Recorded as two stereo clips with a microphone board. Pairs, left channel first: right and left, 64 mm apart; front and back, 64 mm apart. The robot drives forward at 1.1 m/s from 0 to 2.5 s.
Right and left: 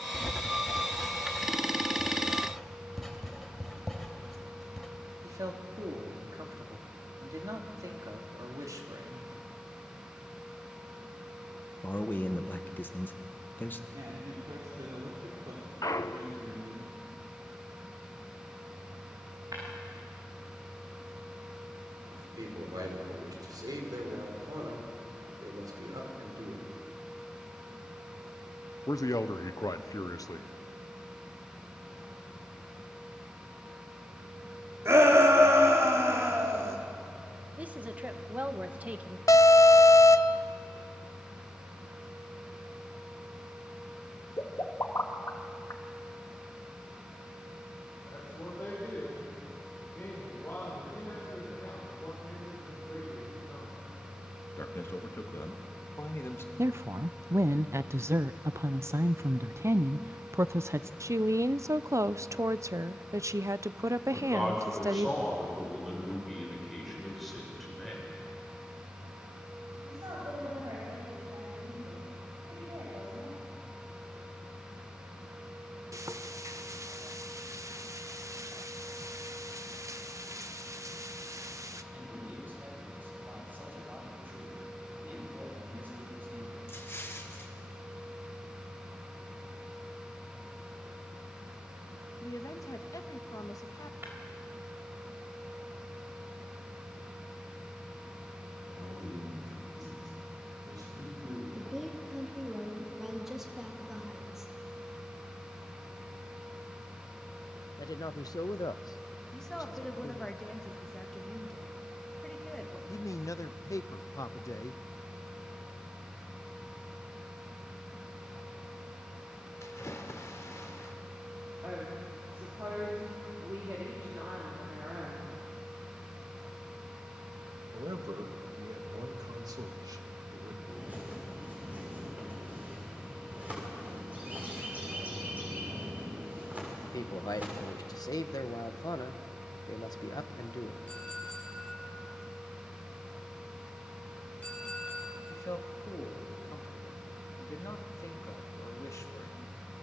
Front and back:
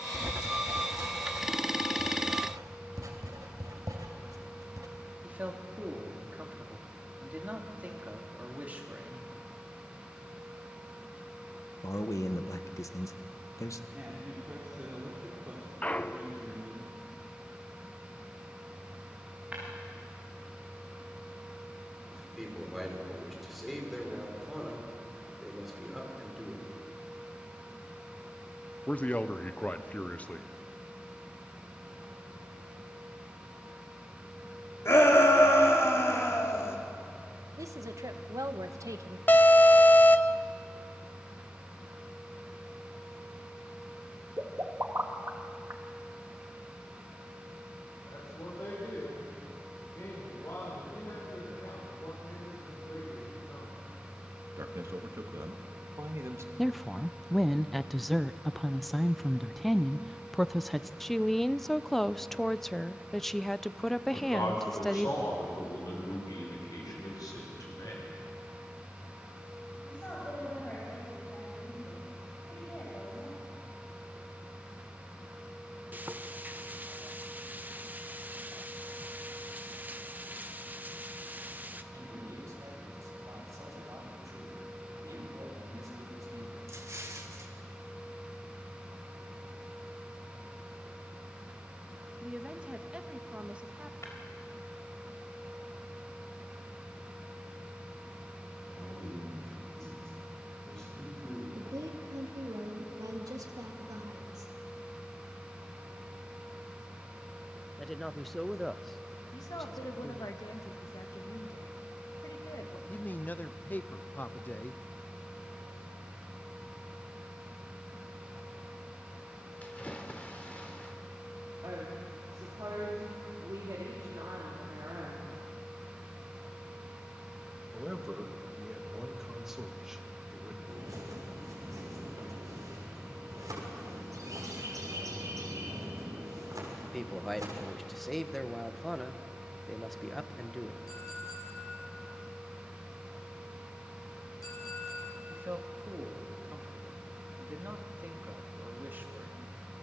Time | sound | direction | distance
0.1 | writing | 160° right | 1.3 m
5.2 | a man speaking | 115° left | 3 m
11.8 | a man speaking | 30° right | 1.4 m
13.9 | a man speaking | 115° left | 4 m
15.8 | a clunk | 65° right | 0.9 m
19.5 | breaking glass | 115° left | 9.5 m
22.1 | a man speaking | 90° left | 5 m
28.9 | a man speaking | 65° right | 1.0 m
34.9 | a shout | 45° left | 4 m
37.6 | a woman speaking | 155° left | 1.4 m
39.3 | an alarm | 60° right | 0.6 m
44.4 | a pop | 130° right | 2.5 m
48.0 | a man speaking | 25° right | 7 m
54.6 | a man speaking | 140° right | 2.5 m
56.6 | a woman speaking | 90° left | 0.5 m
61.0 | a woman speaking | 85° left | 0.5 m
64.1 | a man speaking | straight ahead | 8.5 m
69.8 | a woman speaking | 65° left | 7.5 m
75.9 | frying | 120° left | 1.0 m
81.9 | a man speaking | 150° left | 9 m
86.7 | an explosion | 140° right | 2.5 m
92.2 | a woman speaking | 110° right | 1.5 m
94.0 | breaking glass | 40° left | 4 m
98.7 | a man speaking | 80° left | 9.5 m
101.5 | a woman speaking | 175° left | 3 m
107.8 | a woman speaking | 85° right | 0.6 m
109.3 | a woman speaking | 10° right | 2.5 m
112.9 | a man speaking | 60° right | 0.6 m
119.6 | a splash | 60° right | 2 m
121.6 | a woman speaking | 145° left | 4.5 m
127.7 | a man speaking | 100° left | 2 m
130.7 | a bird | 155° left | 7 m
136.7 | a man speaking | 85° right | 1.4 m
140.9 | a clink | 25° right | 9 m
145.3 | a man speaking | 125° right | 2 m